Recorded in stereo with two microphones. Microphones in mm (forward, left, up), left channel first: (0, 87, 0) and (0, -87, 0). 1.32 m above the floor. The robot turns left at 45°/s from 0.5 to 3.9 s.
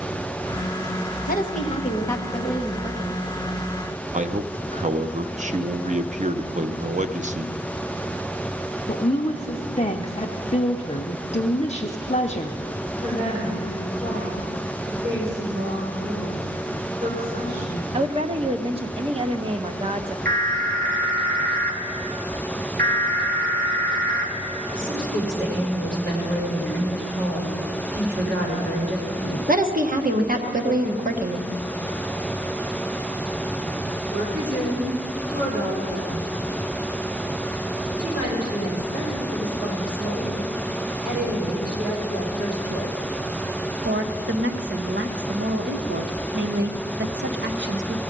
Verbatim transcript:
Let us see how he left the ring behind. I hope, however, she will reappear to claim the legacy. But Louis's thanks had filled her with delicious pleasure. I would rather you had mentioned any other name of gods. Let us be happy without quibbling and flirting. For the Mexican lacks a moral namely that such actions would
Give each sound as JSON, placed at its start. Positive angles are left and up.
{"t": 1.3, "sound": "a woman speaking", "azimuth_deg": 55, "distance_m": 1.1}
{"t": 4.1, "sound": "a man speaking", "side_deg": -40, "distance_m": 0.5}
{"t": 8.9, "sound": "a woman speaking", "side_deg": 35, "distance_m": 0.6}
{"t": 13.0, "sound": "a woman speaking", "side_deg": -60, "distance_m": 5.5}
{"t": 17.9, "sound": "a woman speaking", "side_deg": -30, "distance_m": 0.7}
{"t": 20.2, "sound": "an alarm", "side_deg": -55, "distance_m": 1.4}
{"t": 24.7, "sound": "a woman speaking", "side_deg": -70, "distance_m": 4.5}
{"t": 29.5, "sound": "a woman speaking", "side_deg": -50, "distance_m": 1.0}
{"t": 34.1, "sound": "a woman speaking", "side_deg": -70, "distance_m": 4.5}
{"t": 38.0, "sound": "a woman speaking", "side_deg": -55, "distance_m": 4.0}
{"t": 43.9, "sound": "a woman speaking", "side_deg": -80, "distance_m": 0.9}